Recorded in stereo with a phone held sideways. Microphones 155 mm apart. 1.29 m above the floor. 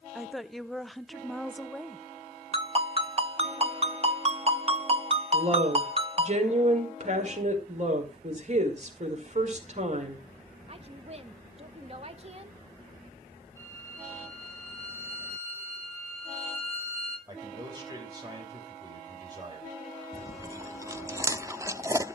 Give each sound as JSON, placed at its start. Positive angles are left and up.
{"t": 0.1, "sound": "a woman speaking", "side_deg": 0, "distance_m": 0.8}
{"t": 2.5, "sound": "a ringtone", "side_deg": -40, "distance_m": 0.6}
{"t": 5.3, "sound": "a woman speaking", "side_deg": -50, "distance_m": 5.0}
{"t": 10.7, "sound": "a woman speaking", "side_deg": -40, "distance_m": 1.1}
{"t": 13.6, "sound": "a violin", "side_deg": -20, "distance_m": 10.0}
{"t": 17.3, "sound": "a man speaking", "side_deg": -25, "distance_m": 7.0}
{"t": 20.1, "sound": "chewing", "side_deg": -20, "distance_m": 0.8}